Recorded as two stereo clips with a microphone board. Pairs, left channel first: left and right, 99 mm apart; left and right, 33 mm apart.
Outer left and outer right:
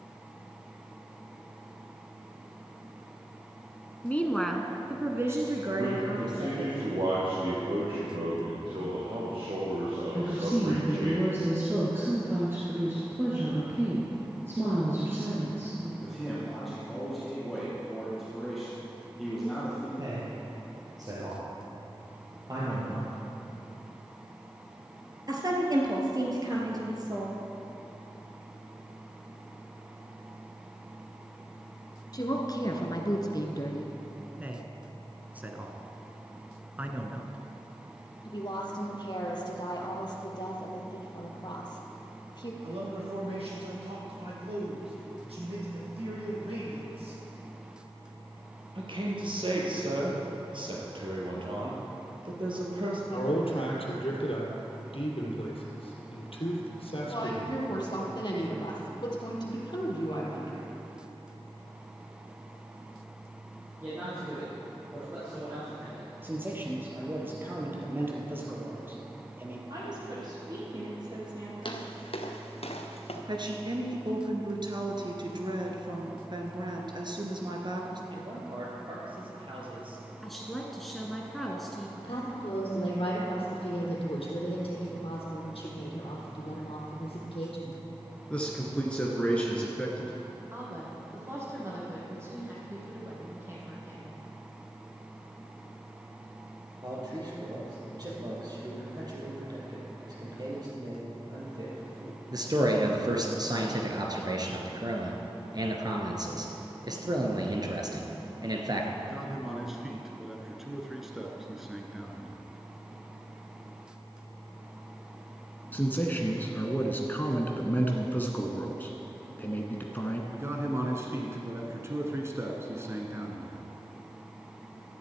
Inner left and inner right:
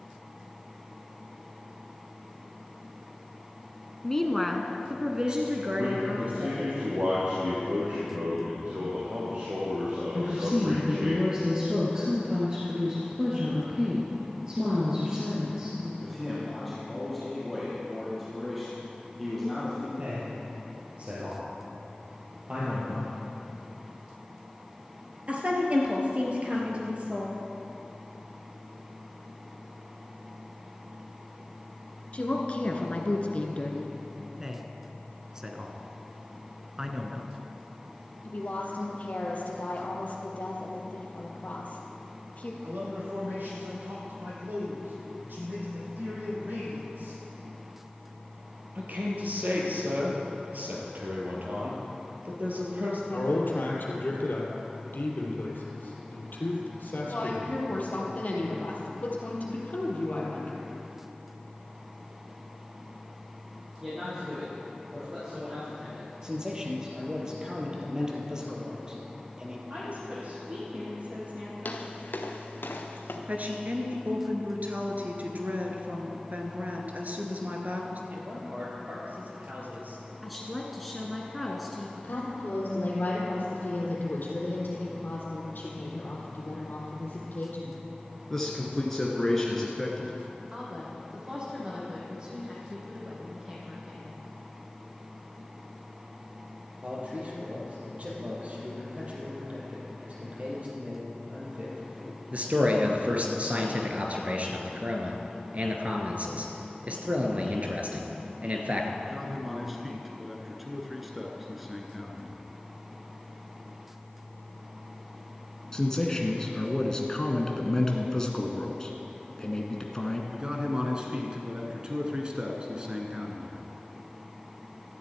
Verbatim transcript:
Meanwhile, the provisions regarding public safety. Continue to watch the approach road until the hump shoulders of I a could see submarine that the words change. they spoke sometimes produced pleasure or pain, smiles or sadness. With him, watching always gave way before inspiration. He was not a thief. "Hey," said Hawk, "find my phone." A sudden impulse seemed to come into his soul. She won't care for my boots being dirty. "Hey," said Hawk, "I know not." To be lost in her care is to die almost the death of a thief on the cross. Keep I love her formations and talk with my clothes. She lives in ethereal radiance. "I came to say, sir," the secretary went on, "that there's a personnel trying to rip it up deep in places. Too Why, successfully." you're worse off than any of us. What's going to become of you, I wonder? He had nothing to do with it, or to let someone else attempt it. Sensations are what is common to the mental and physical forms. They may I was but speaking, said Standish. Had she any open brutality to dread from Van Brandt as soon as my back was In one part are peasants' houses. I should like to show my prowess to you. A path of clothes lay right across the field into which Lydia had taken Cosmo when she'd taken her off to be let him off the mystification. Thus a complete separation is effected. Alba, the foster motherhood, would soon have two good women to care for a family. While trees were lost, chipmunks should be perpetually protected, as companions of men unfit for food. The story of the first scientific observation of the corona, and the prominences, is thrillingly interesting, and in fact got him on his feet, but after two or three steps he sank down again. Sensations are what is common to the mental and physical worlds. They may be defined. We got him on his feet, but after two or three steps he sank down again.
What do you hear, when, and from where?
4.0 s a woman speaking: 20° left (ahead or behind), 1.2 m; by 6.8 s 55° right (ahead or behind), 2 m
5.8 s a man speaking: 55° right (ahead or behind), 3.5 m
10.1 s a woman speaking: 20° right (ahead or behind), 2.5 m
16.0 s a man speaking: centre (ahead or behind), 4.5 m
20.0 s a man speaking: 40° right (ahead or behind), 3 m
25.3 s a woman speaking: 40° right (ahead or behind), 2 m
32.1 s a woman speaking: 40° left (ahead or behind), 1.6 m
34.4 s a man speaking: 15° right (ahead or behind), 1.3 m
38.2 s a woman speaking: 45° left (ahead or behind), 2.5 m
42.6 s a man speaking: 75° right (ahead or behind), 4.5 m
48.8 s a man speaking: 55° right (ahead or behind), 3.5 m
53.1 s a man speaking: 65° left (ahead or behind), 3 m
57.1 s a woman speaking: 45° left (ahead or behind), 3.5 m
63.8 s a man speaking: 25° right (ahead or behind), 5.5 m
66.2 s a man speaking: 20° right (ahead or behind), 3 m
69.7 s a woman speaking: 45° right (ahead or behind), 5.5 m
71.7 s footsteps: 55° left (ahead or behind), 2 m; by 73.2 s 85° left, 2.5 m
73.3 s a woman speaking: 50° right (ahead or behind), 1.9 m
78.1 s a man speaking: 60° right (ahead or behind), 3.5 m
80.2 s a woman speaking: centre (ahead or behind), 1.3 m
82.0 s a woman speaking: 60° left (ahead or behind), 3.5 m
88.3 s a man speaking: 10° left (ahead or behind), 1.8 m
90.5 s a woman speaking: 25° right (ahead or behind), 4.5 m
96.8 s a man speaking: 40° right (ahead or behind), 4.5 m
102.3 s a man speaking: 45° right (ahead or behind), 2.0 m
109.0 s a man speaking: 5° right (ahead or behind), 1.9 m
115.7 s a man speaking: 20° left (ahead or behind), 1.2 m
120.3 s a man speaking: 25° right (ahead or behind), 1.6 m